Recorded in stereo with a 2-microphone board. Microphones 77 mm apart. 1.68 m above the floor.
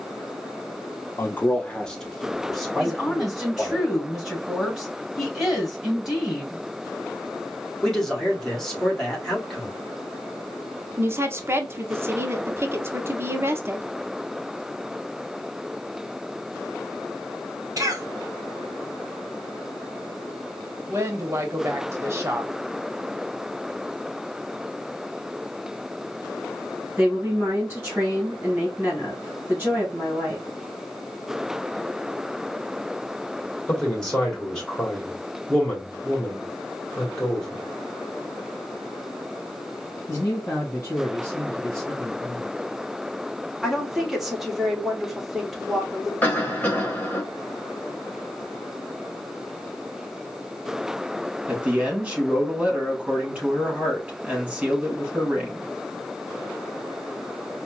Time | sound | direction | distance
1.2 | a man speaking | 35° left (ahead or behind) | 0.5 m
2.8 | a woman speaking | 5° right (ahead or behind) | 2.5 m
7.8 | a man speaking | 5° left (ahead or behind) | 1.5 m
11.0 | a woman speaking | 30° right (ahead or behind) | 0.6 m
17.8 | a cough | 50° right (ahead or behind) | 1.1 m
20.9 | a woman speaking | 35° right (ahead or behind) | 1.1 m
27.0 | a woman speaking | 15° right (ahead or behind) | 1.9 m
33.7 | a man speaking | 10° left (ahead or behind) | 2 m
40.1 | a man speaking | 25° left (ahead or behind) | 1.8 m
43.6 | a woman speaking | centre (ahead or behind) | 1.4 m
46.2 | a cough | 25° left (ahead or behind) | 1.6 m
51.5 | a man speaking | 10° right (ahead or behind) | 2.5 m